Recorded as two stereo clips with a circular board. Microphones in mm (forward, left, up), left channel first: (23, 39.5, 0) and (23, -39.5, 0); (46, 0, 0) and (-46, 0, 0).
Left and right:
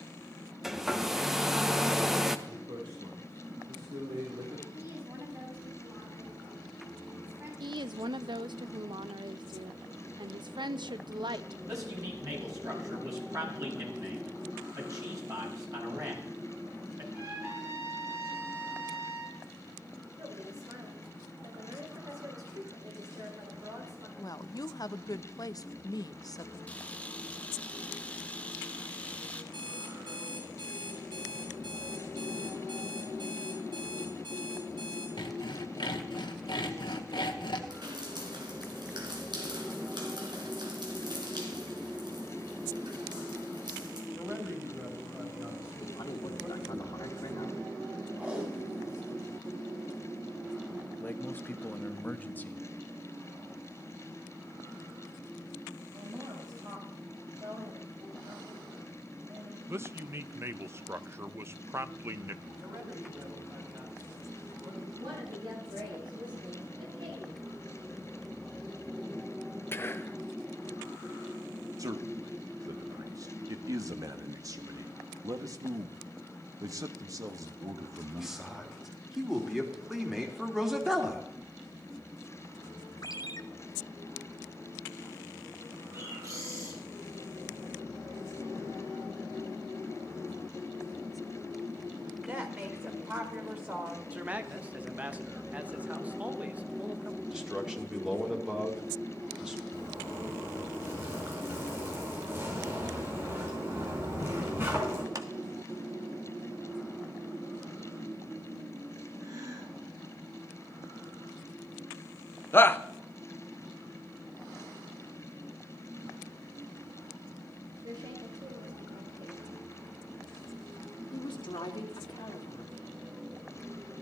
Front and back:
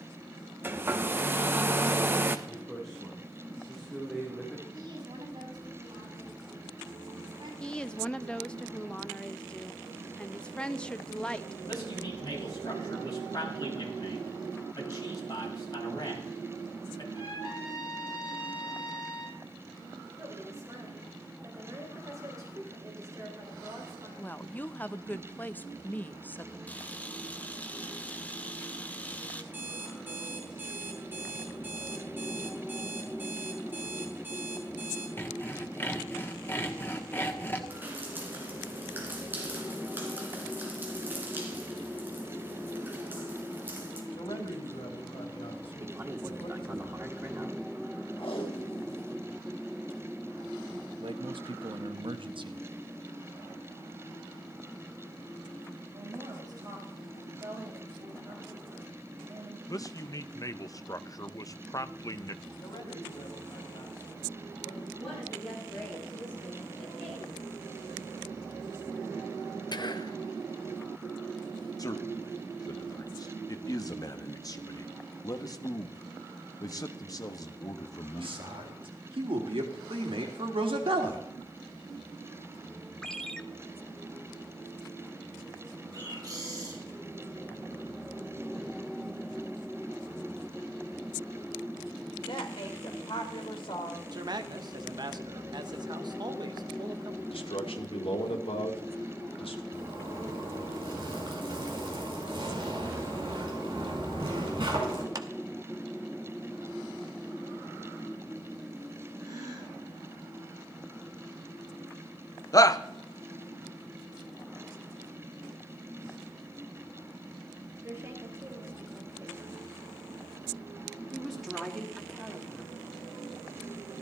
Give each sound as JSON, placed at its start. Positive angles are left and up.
{"t": 0.6, "sound": "a hair dryer", "azimuth_deg": -165, "distance_m": 0.8}
{"t": 2.5, "sound": "a man speaking", "azimuth_deg": -85, "distance_m": 3.5}
{"t": 4.7, "sound": "a woman speaking", "azimuth_deg": -145, "distance_m": 7.5}
{"t": 7.6, "sound": "a woman speaking", "azimuth_deg": -80, "distance_m": 0.6}
{"t": 11.7, "sound": "a man speaking", "azimuth_deg": -45, "distance_m": 5.5}
{"t": 17.1, "sound": "a trumpet", "azimuth_deg": -45, "distance_m": 8.0}
{"t": 20.2, "sound": "a woman speaking", "azimuth_deg": -125, "distance_m": 5.0}
{"t": 24.2, "sound": "a woman speaking", "azimuth_deg": 65, "distance_m": 0.6}
{"t": 26.7, "sound": "a camera shutter", "azimuth_deg": 45, "distance_m": 0.8}
{"t": 29.5, "sound": "an alarm clock", "azimuth_deg": -110, "distance_m": 3.5}
{"t": 35.2, "sound": "sawing", "azimuth_deg": 70, "distance_m": 1.4}
{"t": 37.7, "sound": "dripping", "azimuth_deg": -110, "distance_m": 3.0}
{"t": 44.1, "sound": "a man speaking", "azimuth_deg": -20, "distance_m": 4.0}
{"t": 45.8, "sound": "a man speaking", "azimuth_deg": 115, "distance_m": 1.6}
{"t": 48.2, "sound": "tape being pulled", "azimuth_deg": -20, "distance_m": 4.0}
{"t": 51.0, "sound": "a man speaking", "azimuth_deg": 155, "distance_m": 0.9}
{"t": 55.9, "sound": "a woman speaking", "azimuth_deg": -130, "distance_m": 4.0}
{"t": 59.7, "sound": "a man speaking", "azimuth_deg": -40, "distance_m": 0.6}
{"t": 62.6, "sound": "a man speaking", "azimuth_deg": -35, "distance_m": 7.0}
{"t": 64.9, "sound": "a woman speaking", "azimuth_deg": -90, "distance_m": 9.5}
{"t": 69.7, "sound": "whispering", "azimuth_deg": 30, "distance_m": 0.9}
{"t": 71.8, "sound": "a man speaking", "azimuth_deg": -45, "distance_m": 1.3}
{"t": 78.2, "sound": "a man speaking", "azimuth_deg": -175, "distance_m": 2.0}
{"t": 83.0, "sound": "a ringtone", "azimuth_deg": 80, "distance_m": 0.7}
{"t": 85.9, "sound": "a bird", "azimuth_deg": -135, "distance_m": 9.0}
{"t": 92.3, "sound": "a woman speaking", "azimuth_deg": -25, "distance_m": 4.5}
{"t": 94.1, "sound": "a man speaking", "azimuth_deg": -155, "distance_m": 1.0}
{"t": 97.3, "sound": "a man speaking", "azimuth_deg": -10, "distance_m": 2.0}
{"t": 99.7, "sound": "a zipper", "azimuth_deg": -145, "distance_m": 5.0}
{"t": 105.2, "sound": "a clap", "azimuth_deg": -130, "distance_m": 1.1}
{"t": 109.2, "sound": "a gasp", "azimuth_deg": -130, "distance_m": 4.5}
{"t": 112.5, "sound": "a shout", "azimuth_deg": 35, "distance_m": 0.5}
{"t": 117.8, "sound": "a woman speaking", "azimuth_deg": -115, "distance_m": 1.7}
{"t": 121.1, "sound": "a woman speaking", "azimuth_deg": 90, "distance_m": 2.0}